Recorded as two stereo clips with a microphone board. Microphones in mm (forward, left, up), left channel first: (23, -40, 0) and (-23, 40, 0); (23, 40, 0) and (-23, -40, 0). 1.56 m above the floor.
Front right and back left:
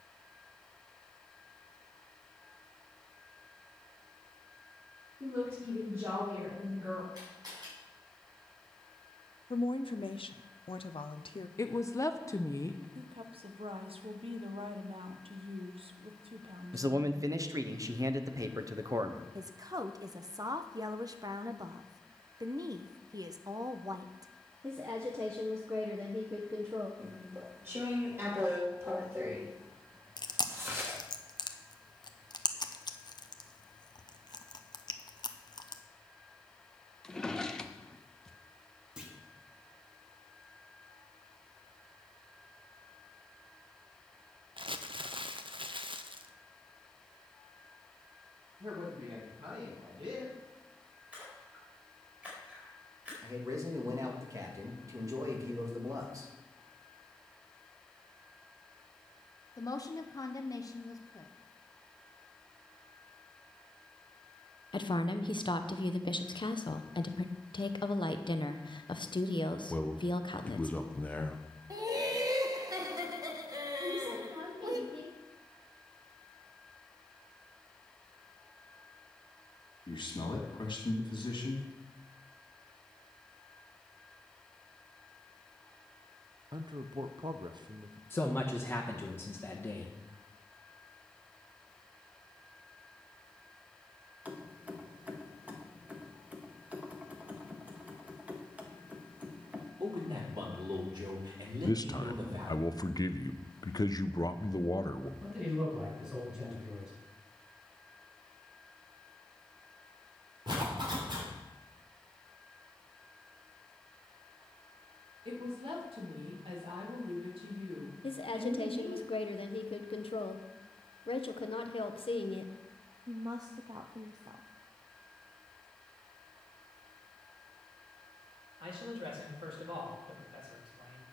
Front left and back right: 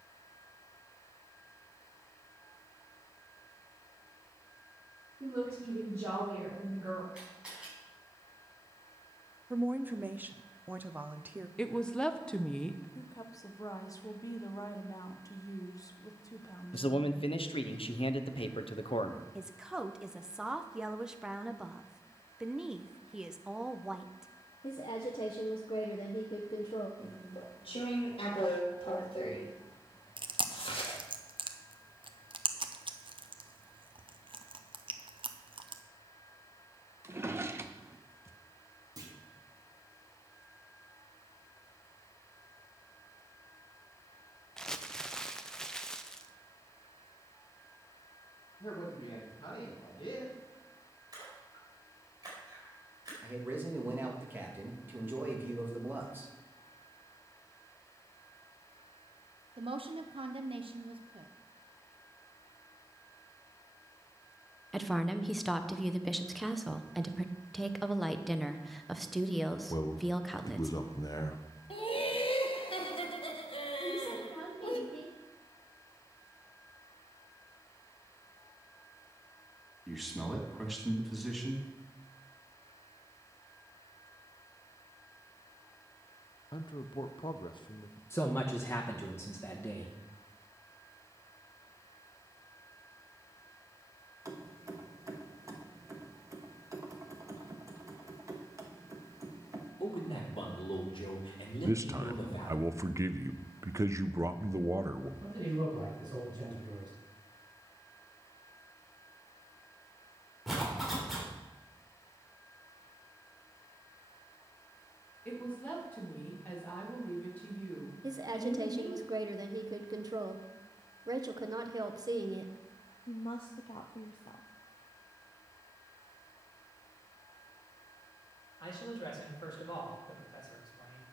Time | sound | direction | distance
5.2 | a woman speaking | straight behind | 4.5 m
7.1 | a camera shutter | 160° left | 5 m
9.5 | a woman speaking | 50° right | 0.6 m
11.6 | a woman speaking | 15° right | 0.6 m
12.9 | a woman speaking | 115° left | 1.1 m
16.7 | a man speaking | 65° left | 0.8 m
19.4 | a woman speaking | 160° left | 0.6 m
24.6 | a woman speaking | 60° left | 1.0 m
27.0 | chewing | 55° left | 1.6 m
30.2 | chewing | 100° right | 0.7 m
37.0 | a drawer | 135° right | 0.7 m
39.0 | a clunk | 160° right | 1.6 m
44.6 | crumpling | 145° left | 0.6 m
48.6 | a man speaking | 95° left | 2 m
51.1 | a splash | 165° right | 4 m
53.2 | a man speaking | 175° left | 2.0 m
59.6 | a woman speaking | 110° right | 0.8 m
64.7 | a woman speaking | 30° right | 0.8 m
69.7 | a man speaking | 15° left | 0.7 m
71.7 | laughter | 70° left | 1.5 m
73.8 | a woman speaking | 150° left | 6 m
79.9 | a man speaking | 30° right | 2.0 m
86.5 | a man speaking | 85° left | 0.6 m
88.1 | a man speaking | straight ahead | 1.0 m
94.2 | keys jangling | 170° right | 1.2 m
99.8 | a man speaking | 80° left | 3 m
101.6 | a man speaking | 80° right | 0.5 m
105.2 | a man speaking | 160° right | 5.5 m
110.5 | a zipper | 155° left | 3 m
115.2 | a woman speaking | 135° left | 3 m
118.0 | a woman speaking | 75° right | 0.9 m
123.1 | a woman speaking | 75° left | 0.6 m
128.6 | a man speaking | 105° left | 3.5 m